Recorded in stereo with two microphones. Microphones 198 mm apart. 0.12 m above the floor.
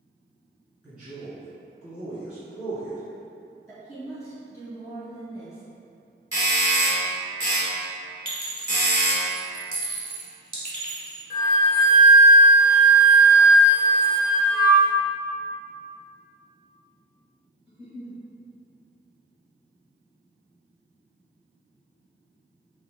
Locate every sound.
0.8 s a man speaking: 5° right (ahead or behind), 1.8 m
3.7 s a woman speaking: 15° left (ahead or behind), 1.9 m
6.3 s a doorbell: 20° right (ahead or behind), 1.9 m
8.2 s a clink: 30° right (ahead or behind), 1.0 m
11.3 s a flute: 25° left (ahead or behind), 0.7 m
17.7 s a giggle: 30° left (ahead or behind), 2.0 m